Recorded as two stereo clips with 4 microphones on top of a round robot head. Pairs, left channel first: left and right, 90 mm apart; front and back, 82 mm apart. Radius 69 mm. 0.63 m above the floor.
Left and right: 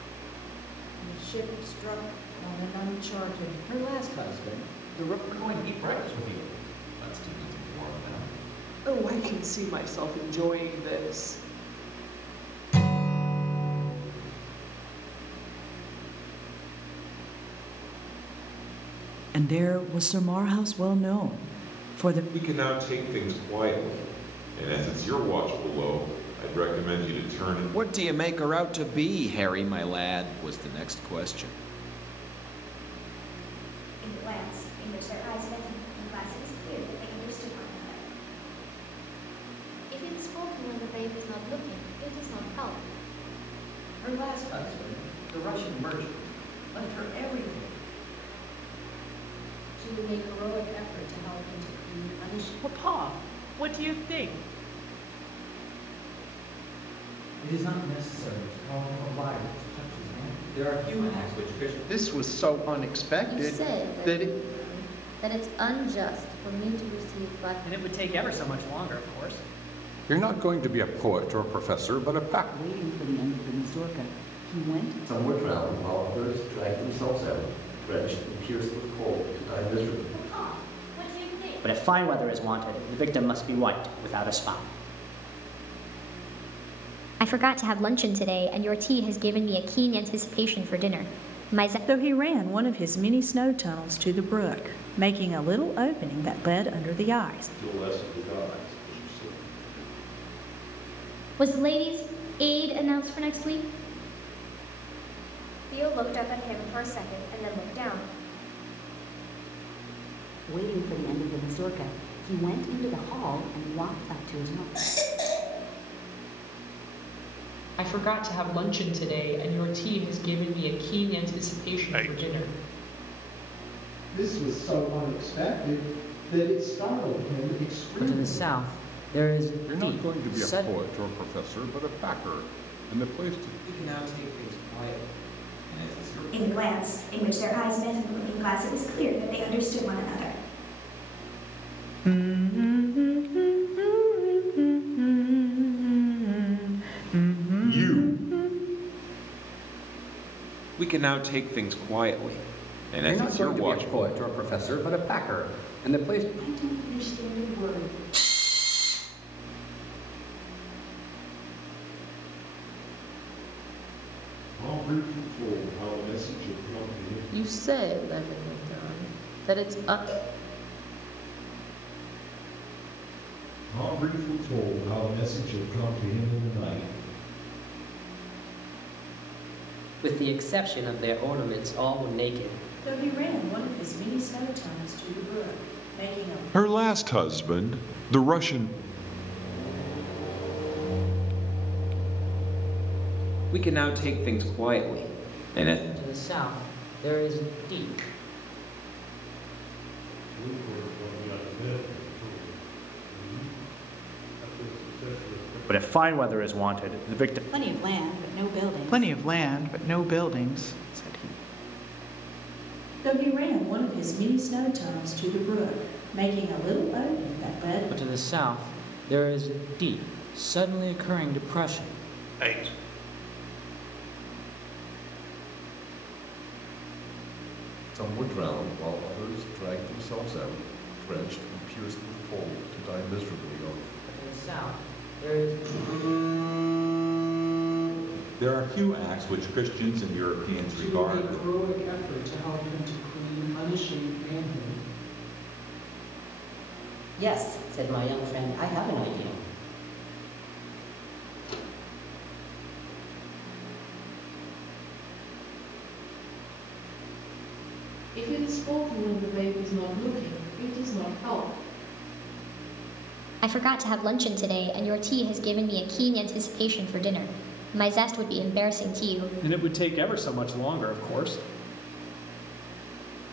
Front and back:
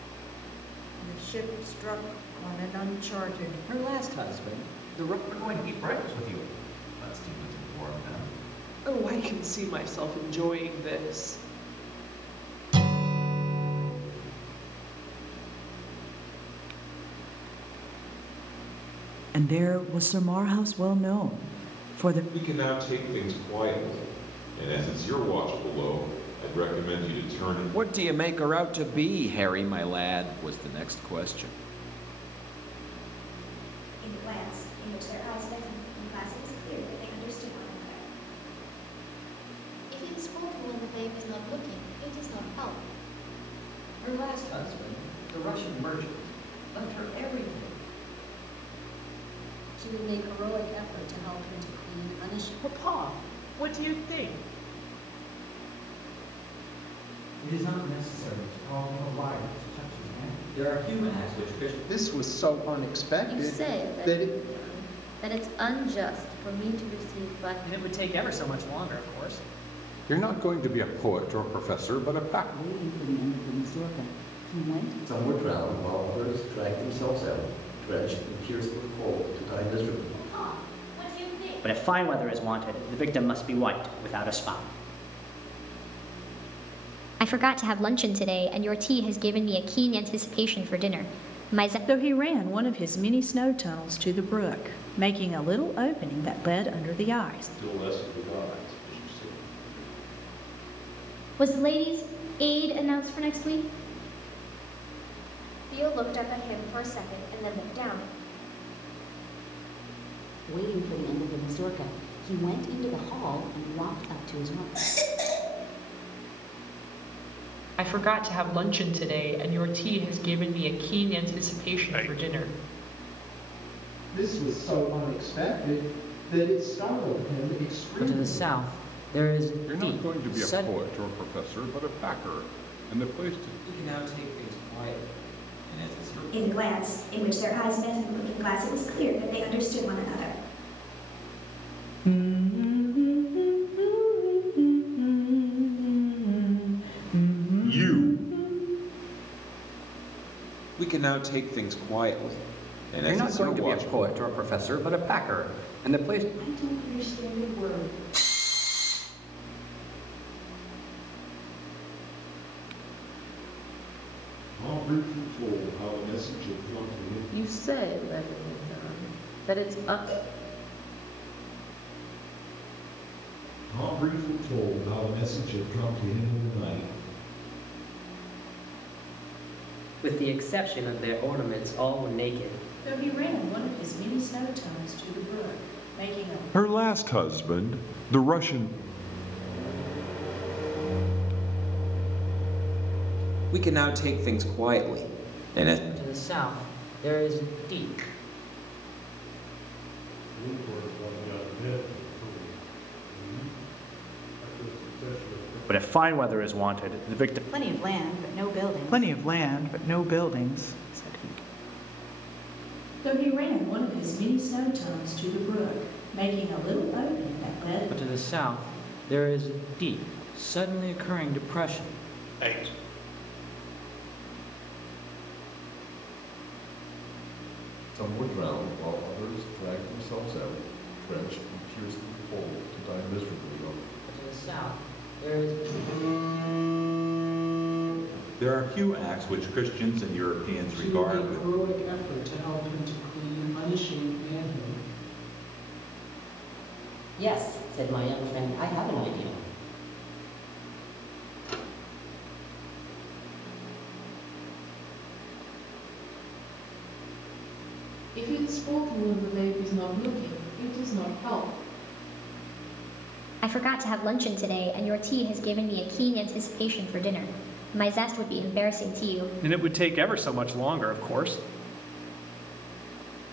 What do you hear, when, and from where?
1.0 s a woman speaking: 60° left, 2.5 m
3.7 s a man speaking: 140° left, 1.3 m
5.3 s a man speaking: 75° right, 2.5 m
8.8 s a woman speaking: 100° right, 1.4 m
12.7 s a guitar: 160° left, 1.6 m
19.3 s a woman speaking: 155° right, 0.6 m
22.3 s a man speaking: 30° right, 1.9 m
27.7 s a man speaking: 160° right, 0.6 m
34.0 s a woman speaking: 20° left, 4 m
39.9 s a woman speaking: 20° left, 2.5 m
44.0 s a man speaking: 25° left, 5 m
49.8 s a woman speaking: 165° left, 1.8 m
52.6 s a woman speaking: 30° right, 1.4 m
57.4 s a man speaking: 5° left, 4.5 m
60.5 s a man speaking: 10° right, 7 m
61.9 s a woman speaking: 15° left, 1.4 m
63.3 s a woman speaking: 95° right, 1.4 m
67.6 s a man speaking: 30° left, 1.6 m
70.1 s a man speaking: 45° right, 1.0 m
72.5 s a woman speaking: 15° right, 1.1 m
75.1 s a man speaking: 20° right, 6.5 m
80.1 s a woman speaking: 20° right, 3.5 m
81.6 s a man speaking: 80° right, 1.0 m
87.2 s a woman speaking: 120° right, 0.6 m
91.9 s a woman speaking: 60° right, 0.6 m
97.6 s a man speaking: 35° left, 4 m
101.4 s a woman speaking: 45° right, 1.2 m
105.7 s a woman speaking: 30° left, 1.8 m
110.5 s a woman speaking: 25° left, 1.9 m
114.8 s a baby crying: 45° left, 2.5 m
117.8 s a woman speaking: 115° left, 1.5 m
121.9 s a man speaking: 45° right, 0.6 m
124.1 s a woman speaking: 45° left, 4 m
128.0 s a man speaking: 40° left, 1.0 m
129.7 s a man speaking: 115° right, 0.7 m
133.6 s a man speaking: 40° left, 5.5 m
136.3 s a woman speaking: 20° left, 5.5 m
142.1 s singing: 5° right, 0.8 m
147.6 s a man speaking: 45° left, 1.8 m
150.8 s a man speaking: 30° right, 1.0 m
153.1 s a man speaking: 140° left, 1.4 m
156.3 s a woman speaking: 50° right, 5.5 m
158.1 s a drill: 65° right, 3 m
164.5 s a man speaking: 35° left, 6.5 m
167.3 s a woman speaking: 55° right, 1.0 m
170.1 s a cowbell: 10° left, 6.5 m
173.7 s a man speaking: 40° left, 7.5 m
180.0 s a man speaking: 65° right, 1.4 m
182.8 s a woman speaking: 30° left, 4.5 m
186.5 s a man speaking: straight ahead, 0.6 m
188.8 s a microwave: 70° left, 1.8 m
193.5 s a man speaking: 160° left, 1.1 m
195.9 s a man speaking: 50° left, 1.8 m
198.0 s a finger snap: 65° right, 3 m
200.4 s a man speaking: 55° right, 3 m
205.7 s a man speaking: 135° right, 0.6 m
207.5 s a woman speaking: 80° right, 1.6 m
208.9 s a woman speaking: 20° left, 0.8 m
213.0 s a woman speaking: 40° right, 4.5 m
217.9 s a man speaking: 75° right, 0.8 m
222.4 s a man speaking: 20° right, 2 m
227.9 s a man speaking: straight ahead, 3 m
234.1 s a man speaking: 25° left, 3.5 m
235.6 s a phone buzzing: 25° right, 4 m
238.4 s a man speaking: 80° right, 1.6 m
240.7 s a woman speaking: 30° left, 6 m
247.2 s a woman speaking: 35° right, 3.5 m
251.4 s a microwave: 70° left, 1.4 m
258.1 s a woman speaking: 5° left, 7 m
263.4 s a woman speaking: 65° right, 1.1 m
269.4 s a man speaking: 110° left, 1.0 m